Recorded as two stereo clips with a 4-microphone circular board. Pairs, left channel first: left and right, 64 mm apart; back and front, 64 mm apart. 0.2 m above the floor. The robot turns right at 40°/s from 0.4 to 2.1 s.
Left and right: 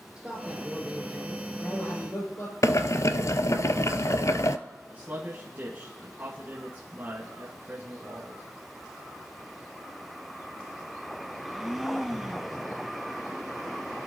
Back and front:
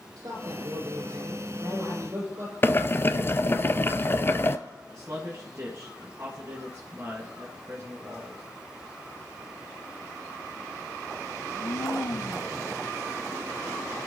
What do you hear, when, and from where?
0.2 s a man speaking: 20° right, 7 m; by 2.5 s 50° left, 7 m
2.6 s boiling: 125° left, 0.5 m
4.9 s a man speaking: 35° right, 2.5 m
11.4 s a blender: 175° right, 1.6 m